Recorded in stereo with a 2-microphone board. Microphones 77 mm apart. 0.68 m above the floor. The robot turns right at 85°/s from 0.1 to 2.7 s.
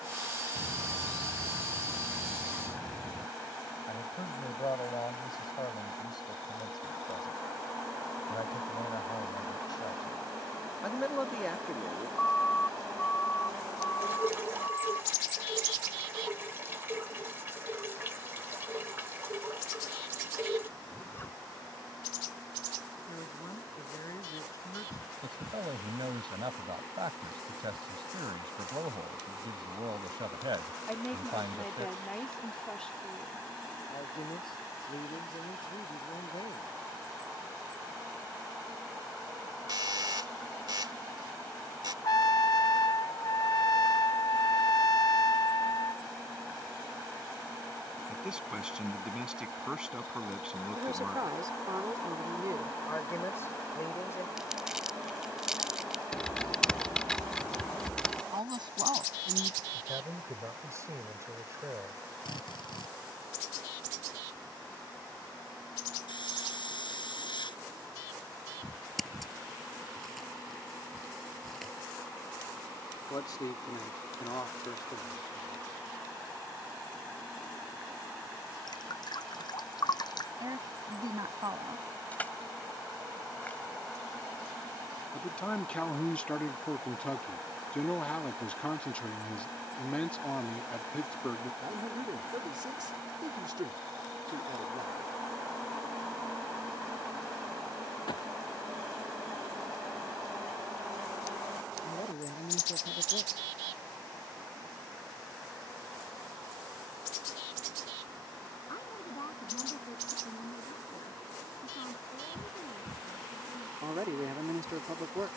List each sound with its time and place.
0.6 s a bird: 165° right; by 3.3 s 20° left
3.9 s a man speaking: 65° left (ahead or behind)
10.8 s a man speaking: 10° left (ahead or behind)
12.2 s a siren: 15° left (ahead or behind); by 15.0 s 45° left (ahead or behind)
14.0 s dripping: 30° right (ahead or behind)
20.8 s a zipper: 30° left (ahead or behind)
23.1 s a woman speaking: 45° left (ahead or behind)
25.2 s a man speaking: 80° right
30.9 s a woman speaking: 10° left (ahead or behind)
33.9 s a man speaking: 75° left (ahead or behind)
39.7 s a doorbell: 65° right (ahead or behind)
42.0 s a trumpet: 55° left (ahead or behind)
48.1 s a man speaking: 10° right (ahead or behind)
50.8 s a woman speaking: 50° right (ahead or behind)
52.9 s a man speaking: 35° left (ahead or behind)
54.4 s crumpling: 5° right (ahead or behind)
56.1 s typing on a keyboard: 10° left (ahead or behind)
58.3 s a woman speaking: 70° right (ahead or behind)
59.7 s a man speaking: 40° right (ahead or behind)
62.2 s a drill: 80° left
66.1 s a hiss: 80° left
69.0 s scissors: 5° left (ahead or behind)
73.1 s a man speaking: 50° left (ahead or behind)
78.7 s dripping: 60° left (ahead or behind)
80.4 s a woman speaking: 50° right (ahead or behind)
82.1 s crushing: 20° left (ahead or behind)
85.1 s a man speaking: 15° left (ahead or behind)
91.6 s a man speaking: 65° right (ahead or behind)
98.1 s a gunshot: 65° left (ahead or behind)
101.8 s a man speaking: 80° left
108.7 s a woman speaking: 55° left (ahead or behind)
110.2 s a woman speaking: 70° left (ahead or behind)
113.8 s a man speaking: 45° right (ahead or behind)